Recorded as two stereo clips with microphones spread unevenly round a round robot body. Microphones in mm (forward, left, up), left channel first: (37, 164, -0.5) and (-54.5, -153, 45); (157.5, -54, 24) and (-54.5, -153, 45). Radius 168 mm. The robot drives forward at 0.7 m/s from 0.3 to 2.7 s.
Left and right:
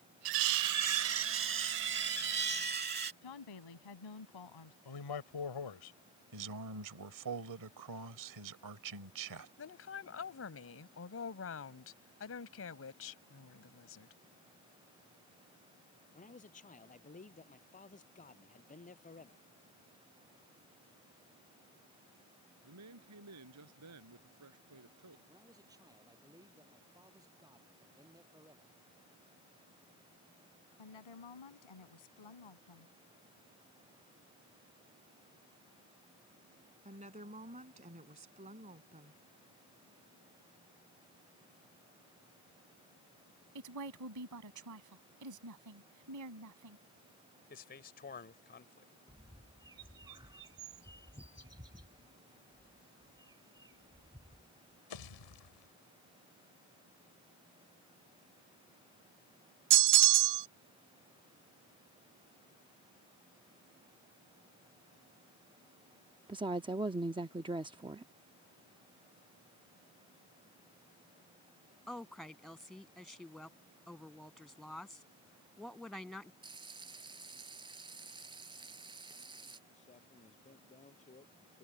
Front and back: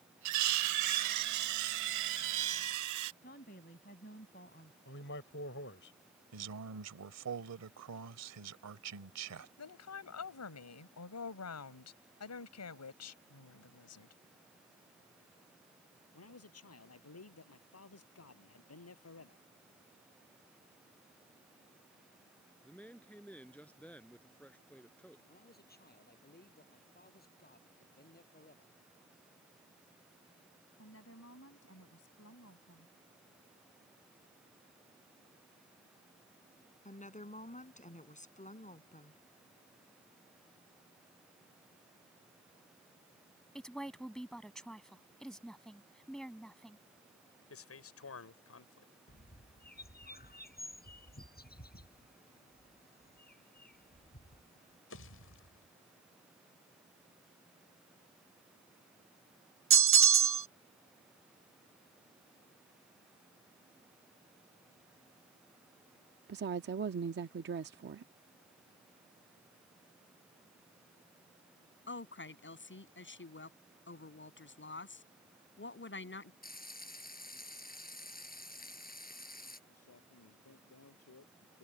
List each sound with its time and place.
0.2 s cutlery clinking: 140° right; by 3.1 s 170° right
3.2 s a woman speaking: 90° left
4.8 s a man speaking: 75° left
6.3 s a man speaking: 145° right
9.6 s a woman speaking: 20° left
16.1 s a man speaking: 5° left
22.6 s a man speaking: 60° right
25.3 s a man speaking: 25° right
30.8 s a woman speaking: 80° left
36.9 s a woman speaking: 35° right
43.5 s a woman speaking: 65° right
47.5 s a man speaking: 10° left
49.1 s a bird: 25° right
54.9 s a pop: 65° left
59.7 s a bell: 120° right
66.3 s a woman speaking: 175° left
71.9 s a woman speaking: 15° right
76.4 s frying: 30° right
79.7 s a man speaking: straight ahead